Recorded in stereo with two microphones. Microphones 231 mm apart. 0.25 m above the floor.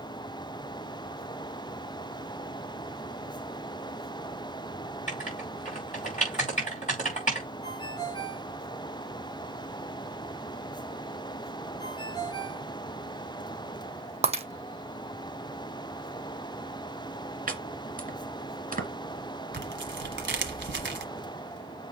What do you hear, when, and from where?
5.1 s writing: 35° left (ahead or behind), 5 m
7.6 s a ringtone: 15° left (ahead or behind), 3 m
14.2 s breaking glass: 30° right (ahead or behind), 0.8 m
17.5 s chopping: 40° right (ahead or behind), 1.9 m
19.5 s tearing paper: 50° right (ahead or behind), 1.2 m